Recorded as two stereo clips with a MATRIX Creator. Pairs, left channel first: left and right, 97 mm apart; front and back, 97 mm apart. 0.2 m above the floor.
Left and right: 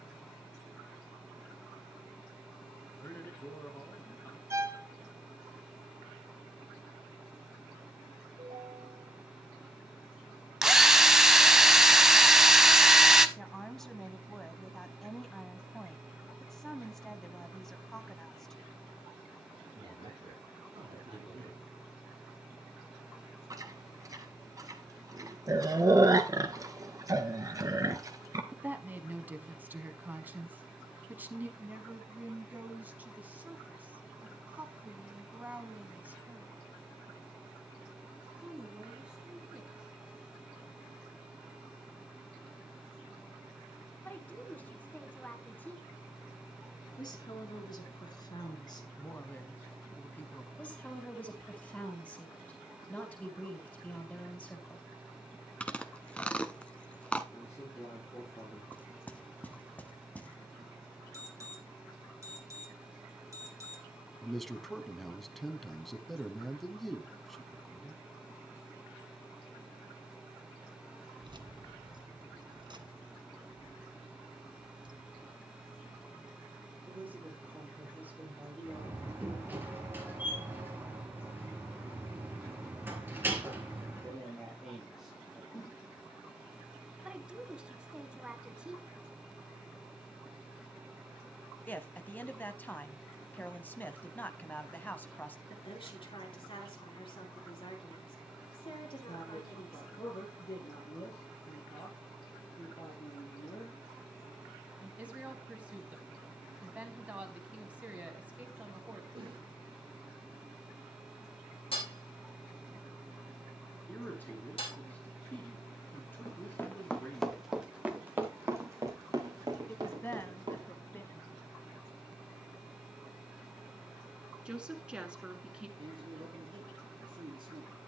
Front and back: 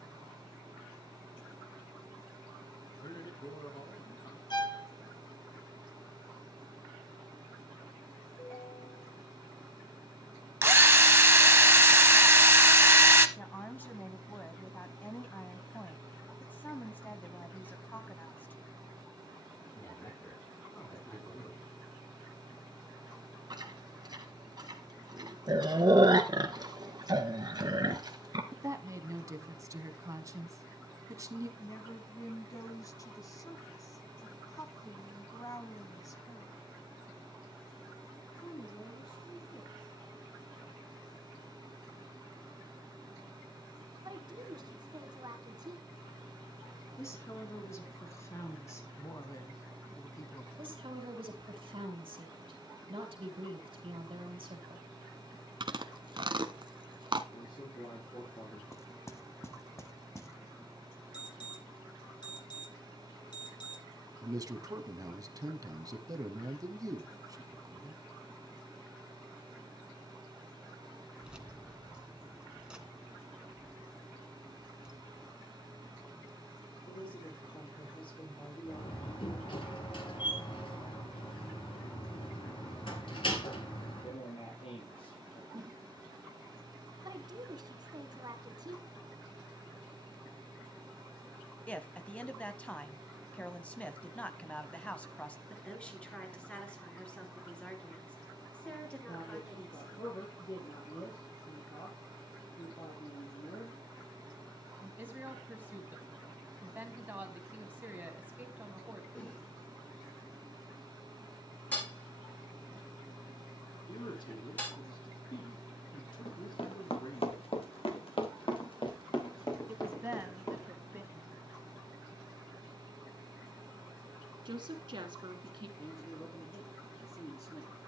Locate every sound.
2.9 s a man speaking: 30° left, 2.5 m
4.5 s a violin: 30° right, 1.4 m
8.4 s a ringtone: 55° right, 7 m
10.6 s a drill: 170° right, 0.8 m
13.4 s a woman speaking: 15° left, 1.1 m
19.7 s a man speaking: 65° right, 6 m
23.5 s chewing: 140° right, 1.3 m
28.5 s a woman speaking: 150° right, 1.3 m
31.6 s a woman speaking: 25° right, 1.7 m
38.4 s a woman speaking: 15° right, 2.5 m
44.0 s a woman speaking: 160° left, 2.0 m
47.0 s a woman speaking: 55° left, 3 m
49.0 s a man speaking: 30° left, 1.4 m
50.6 s a woman speaking: 165° left, 3.5 m
55.6 s chewing: 165° left, 0.9 m
57.3 s a man speaking: 25° left, 5 m
58.7 s knocking: 30° left, 1.1 m
61.1 s an alarm: 35° right, 4.5 m
64.2 s a man speaking: 175° left, 1.2 m
71.2 s keys jangling: 100° right, 1.4 m
76.9 s a woman speaking: 20° right, 5.5 m
78.7 s a door slam: 25° right, 2.5 m
84.0 s a man speaking: 5° right, 4 m
85.5 s a whoosh: 135° left, 1.1 m
87.0 s a woman speaking: 165° right, 1.4 m
91.7 s a man speaking: 50° left, 1.0 m
95.5 s a woman speaking: 75° left, 3.5 m
99.1 s a man speaking: 40° left, 4 m
104.8 s a woman speaking: 145° right, 1.7 m
109.2 s a whoosh: 70° right, 4 m
111.7 s hammering: 75° left, 4.5 m
113.9 s a man speaking: 20° left, 3 m
116.2 s running footsteps: 30° left, 2 m; by 120.6 s 50° right, 4.5 m
119.7 s a woman speaking: 135° left, 1.2 m
124.5 s a woman speaking: 170° right, 1.9 m
125.8 s a man speaking: 60° right, 4 m